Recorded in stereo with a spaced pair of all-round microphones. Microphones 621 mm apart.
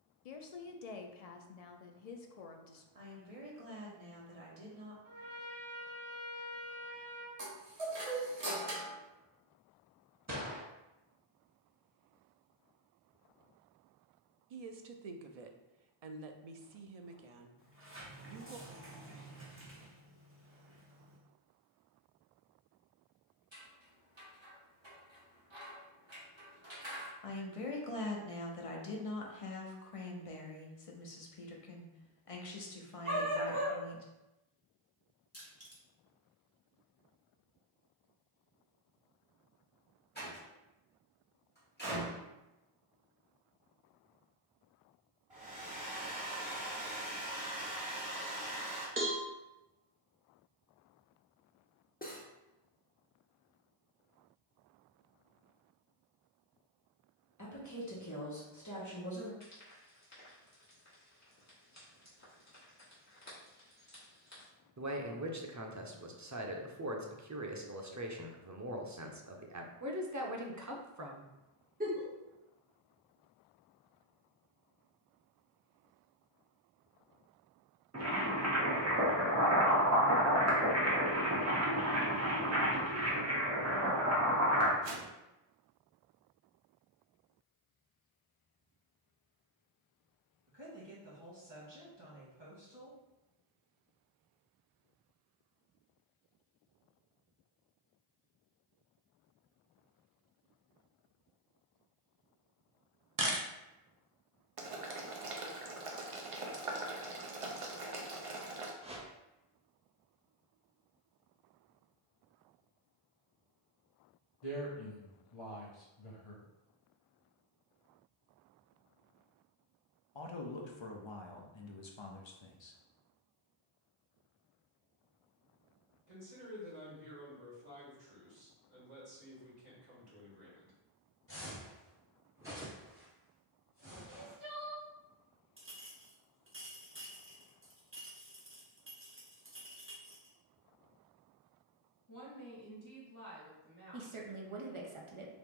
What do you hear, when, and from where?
0.2 s a woman speaking: 80° left, 0.6 m
3.0 s a woman speaking: 70° right (ahead or behind), 1.1 m
5.0 s a trumpet: 20° right (ahead or behind), 1.5 m
7.4 s a chime: 85° right, 1.1 m
10.3 s a gunshot: 25° right (ahead or behind), 1.2 m
14.5 s a woman speaking: 75° right (ahead or behind), 0.6 m
17.6 s a sliding door: 20° right (ahead or behind), 0.8 m
23.5 s scissors: 50° right (ahead or behind), 1.2 m
27.2 s a woman speaking: 65° left (ahead or behind), 0.8 m
33.0 s a dog barking: 30° right (ahead or behind), 1.3 m
35.3 s crushing: 25° left (ahead or behind), 1.2 m
40.1 s a door slam: 15° left (ahead or behind), 1.6 m
45.3 s a hair dryer: 55° right (ahead or behind), 1.7 m
49.0 s a cowbell: 20° right (ahead or behind), 0.7 m
52.0 s cutlery clinking: 15° left (ahead or behind), 0.6 m
57.4 s a woman speaking: 30° left (ahead or behind), 1.3 m
59.4 s frying: 25° left (ahead or behind), 1.3 m
64.8 s a man speaking: 30° right (ahead or behind), 0.5 m
69.8 s a woman speaking: 30° right (ahead or behind), 0.6 m
71.8 s a giggle: 15° right (ahead or behind), 0.9 m
77.9 s boiling: 25° right (ahead or behind), 0.8 m
84.8 s a whoosh: 50° right (ahead or behind), 0.6 m
90.5 s a woman speaking: 45° right (ahead or behind), 1.4 m
103.2 s a camera shutter: 35° right (ahead or behind), 0.6 m
104.6 s boiling: 60° right (ahead or behind), 0.7 m
108.8 s a whoosh: 10° right (ahead or behind), 0.5 m
114.4 s a man speaking: 55° left (ahead or behind), 0.8 m
120.2 s a man speaking: 50° left (ahead or behind), 0.6 m
126.1 s a man speaking: 65° right (ahead or behind), 1.4 m
131.3 s footsteps: 20° left (ahead or behind), 1.6 m; by 134.4 s 35° right (ahead or behind), 2.5 m
134.1 s crying: 35° right (ahead or behind), 0.9 m
135.6 s a clink: 20° right (ahead or behind), 0.7 m
142.1 s a woman speaking: 30° left (ahead or behind), 1.6 m
143.9 s a woman speaking: 55° right (ahead or behind), 0.7 m